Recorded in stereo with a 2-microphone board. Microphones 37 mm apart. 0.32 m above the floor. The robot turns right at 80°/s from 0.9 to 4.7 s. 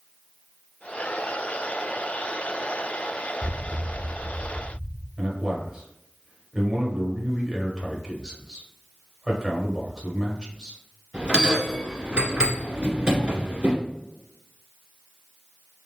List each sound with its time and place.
3.4 s an explosion: 135° right, 0.5 m; by 5.1 s 35° right, 0.5 m
5.2 s a man speaking: 15° right (ahead or behind), 1.7 m
11.1 s a bell: 20° right (ahead or behind), 1.6 m